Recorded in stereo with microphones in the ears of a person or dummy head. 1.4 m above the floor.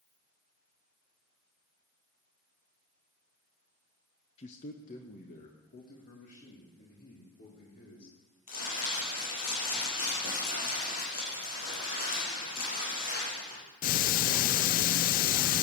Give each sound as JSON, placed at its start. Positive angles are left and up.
{"t": 4.4, "sound": "a man speaking", "side_deg": 40, "distance_m": 0.8}
{"t": 8.5, "sound": "crumpling", "side_deg": 40, "distance_m": 7.0}
{"t": 13.8, "sound": "ticking", "side_deg": 55, "distance_m": 0.6}